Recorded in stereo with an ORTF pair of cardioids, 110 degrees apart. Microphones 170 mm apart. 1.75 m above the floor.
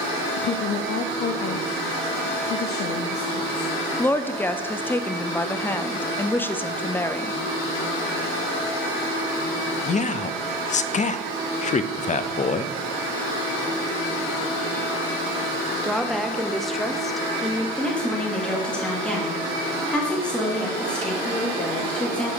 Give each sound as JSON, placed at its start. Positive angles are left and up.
{"t": 0.3, "sound": "a woman speaking", "azimuth_deg": 65, "distance_m": 0.8}
{"t": 4.0, "sound": "a woman speaking", "azimuth_deg": 10, "distance_m": 0.6}
{"t": 9.9, "sound": "a man speaking", "azimuth_deg": 45, "distance_m": 0.6}
{"t": 15.8, "sound": "a woman speaking", "azimuth_deg": 0, "distance_m": 0.8}
{"t": 17.8, "sound": "a woman speaking", "azimuth_deg": 5, "distance_m": 2.5}